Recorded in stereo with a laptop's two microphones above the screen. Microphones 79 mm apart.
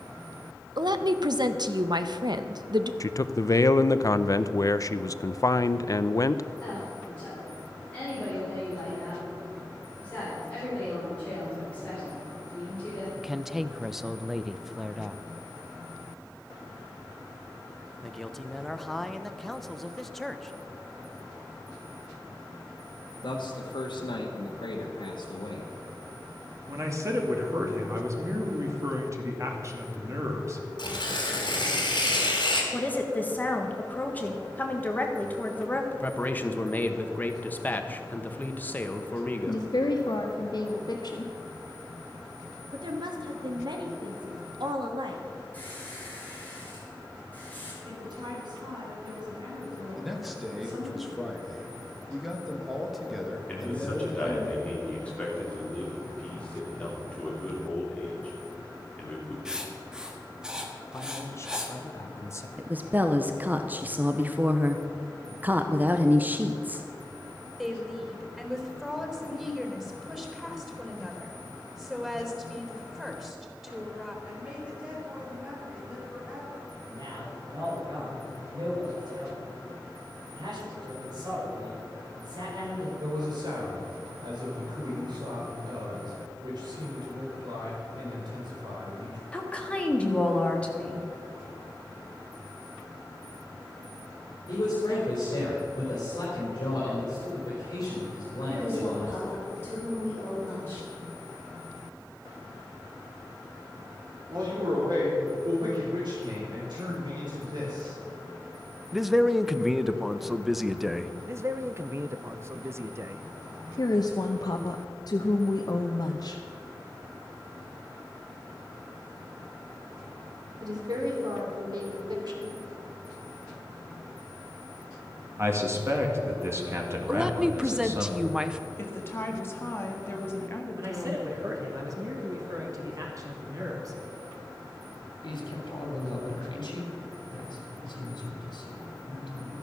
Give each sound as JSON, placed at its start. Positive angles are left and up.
{"t": 0.8, "sound": "a woman speaking", "side_deg": -65, "distance_m": 0.7}
{"t": 3.0, "sound": "a man speaking", "side_deg": 45, "distance_m": 0.6}
{"t": 6.6, "sound": "a woman speaking", "side_deg": 15, "distance_m": 4.5}
{"t": 13.2, "sound": "a woman speaking", "side_deg": -5, "distance_m": 0.7}
{"t": 18.0, "sound": "a man speaking", "side_deg": 5, "distance_m": 1.0}
{"t": 23.2, "sound": "a man speaking", "side_deg": 85, "distance_m": 1.4}
{"t": 26.7, "sound": "a man speaking", "side_deg": -40, "distance_m": 2.5}
{"t": 30.8, "sound": "tearing paper", "side_deg": 70, "distance_m": 2.5}
{"t": 32.7, "sound": "a woman speaking", "side_deg": 20, "distance_m": 1.3}
{"t": 35.9, "sound": "a man speaking", "side_deg": 20, "distance_m": 1.3}
{"t": 39.5, "sound": "a woman speaking", "side_deg": 65, "distance_m": 1.6}
{"t": 42.7, "sound": "a woman speaking", "side_deg": -70, "distance_m": 2.0}
{"t": 45.5, "sound": "a squeak", "side_deg": 20, "distance_m": 3.5}
{"t": 47.8, "sound": "a woman speaking", "side_deg": -70, "distance_m": 5.0}
{"t": 50.0, "sound": "a man speaking", "side_deg": 0, "distance_m": 1.4}
{"t": 53.5, "sound": "a man speaking", "side_deg": 15, "distance_m": 3.0}
{"t": 59.5, "sound": "writing", "side_deg": -10, "distance_m": 1.3}
{"t": 60.9, "sound": "a man speaking", "side_deg": 35, "distance_m": 1.1}
{"t": 62.6, "sound": "a woman speaking", "side_deg": -20, "distance_m": 0.6}
{"t": 67.6, "sound": "a woman speaking", "side_deg": -5, "distance_m": 3.5}
{"t": 74.2, "sound": "a woman speaking", "side_deg": -15, "distance_m": 3.5}
{"t": 76.9, "sound": "a man speaking", "side_deg": -60, "distance_m": 6.0}
{"t": 83.0, "sound": "a man speaking", "side_deg": -65, "distance_m": 5.0}
{"t": 89.3, "sound": "a woman speaking", "side_deg": 15, "distance_m": 1.5}
{"t": 94.5, "sound": "a man speaking", "side_deg": 55, "distance_m": 3.5}
{"t": 98.5, "sound": "a woman speaking", "side_deg": 30, "distance_m": 5.5}
{"t": 104.3, "sound": "a man speaking", "side_deg": -80, "distance_m": 3.5}
{"t": 108.9, "sound": "a man speaking", "side_deg": -5, "distance_m": 0.5}
{"t": 111.3, "sound": "a man speaking", "side_deg": -35, "distance_m": 0.5}
{"t": 113.8, "sound": "a woman speaking", "side_deg": 55, "distance_m": 0.9}
{"t": 120.6, "sound": "a woman speaking", "side_deg": -60, "distance_m": 3.5}
{"t": 125.4, "sound": "a man speaking", "side_deg": -35, "distance_m": 2.0}
{"t": 127.1, "sound": "a woman speaking", "side_deg": -10, "distance_m": 0.6}
{"t": 128.8, "sound": "a woman speaking", "side_deg": 30, "distance_m": 1.5}
{"t": 130.7, "sound": "a man speaking", "side_deg": -45, "distance_m": 3.0}
{"t": 135.2, "sound": "a man speaking", "side_deg": 70, "distance_m": 3.0}